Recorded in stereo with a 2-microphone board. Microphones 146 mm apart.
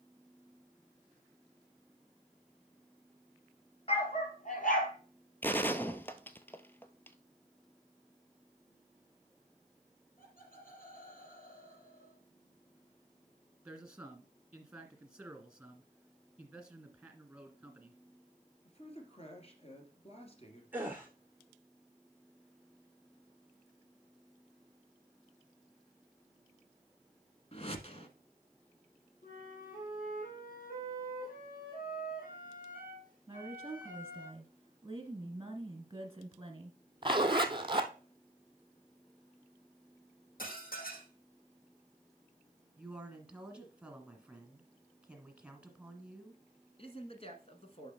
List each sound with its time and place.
3.9 s a dog barking: 40° left (ahead or behind), 1.3 m; by 4.9 s 65° left (ahead or behind), 2 m
5.4 s a gunshot: 15° left (ahead or behind), 0.6 m
10.2 s laughter: 65° left (ahead or behind), 4.5 m
13.7 s a man speaking: 10° right (ahead or behind), 1.7 m
18.6 s a man speaking: 40° left (ahead or behind), 2.5 m
20.7 s a gasp: 10° right (ahead or behind), 2 m
27.5 s a whoosh: 40° left (ahead or behind), 0.9 m
29.2 s a flute: 65° left (ahead or behind), 4 m
33.3 s a woman speaking: 20° right (ahead or behind), 1.2 m
37.0 s a zipper: 30° right (ahead or behind), 0.9 m
40.4 s dishes clattering: 70° left (ahead or behind), 4 m
42.8 s a woman speaking: 5° right (ahead or behind), 1.6 m
46.8 s a man speaking: 40° left (ahead or behind), 1.4 m